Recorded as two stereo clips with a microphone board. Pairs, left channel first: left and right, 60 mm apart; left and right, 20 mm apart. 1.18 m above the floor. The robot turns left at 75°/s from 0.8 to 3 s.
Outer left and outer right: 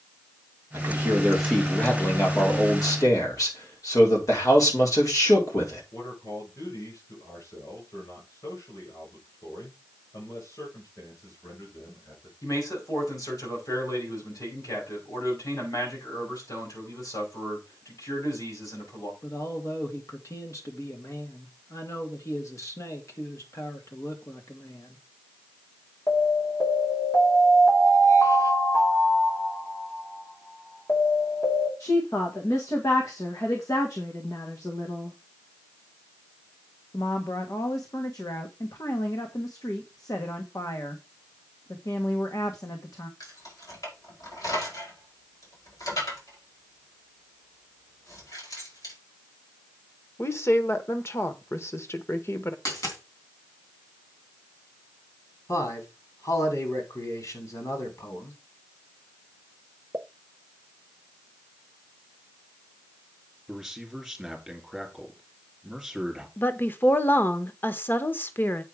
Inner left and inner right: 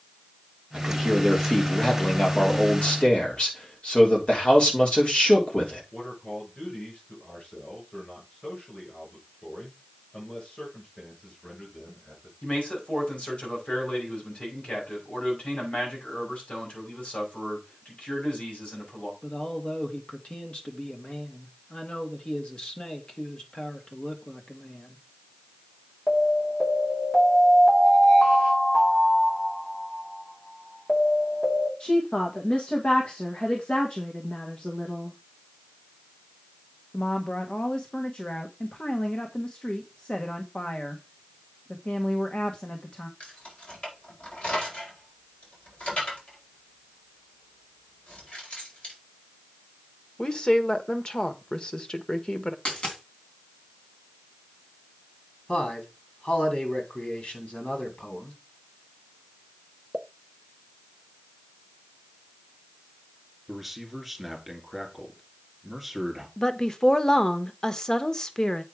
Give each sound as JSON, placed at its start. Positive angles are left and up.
{"t": 0.7, "sound": "a man speaking", "azimuth_deg": -125, "distance_m": 3.5}
{"t": 5.9, "sound": "a man speaking", "side_deg": 75, "distance_m": 6.0}
{"t": 12.4, "sound": "a man speaking", "side_deg": 85, "distance_m": 6.0}
{"t": 19.2, "sound": "a man speaking", "side_deg": 55, "distance_m": 2.0}
{"t": 26.1, "sound": "an alarm", "side_deg": 80, "distance_m": 5.0}
{"t": 31.8, "sound": "a woman speaking", "side_deg": 60, "distance_m": 1.6}
{"t": 36.9, "sound": "a woman speaking", "side_deg": 75, "distance_m": 1.2}
{"t": 43.2, "sound": "keys jangling", "side_deg": 85, "distance_m": 4.5}
{"t": 50.2, "sound": "a woman speaking", "side_deg": 45, "distance_m": 1.1}
{"t": 52.6, "sound": "a dropped coin", "side_deg": 70, "distance_m": 3.0}
{"t": 55.5, "sound": "a man speaking", "side_deg": 70, "distance_m": 3.0}
{"t": 59.9, "sound": "a pop", "side_deg": -35, "distance_m": 0.8}
{"t": 63.5, "sound": "a man speaking", "side_deg": 0, "distance_m": 3.0}
{"t": 66.4, "sound": "a woman speaking", "side_deg": 35, "distance_m": 0.8}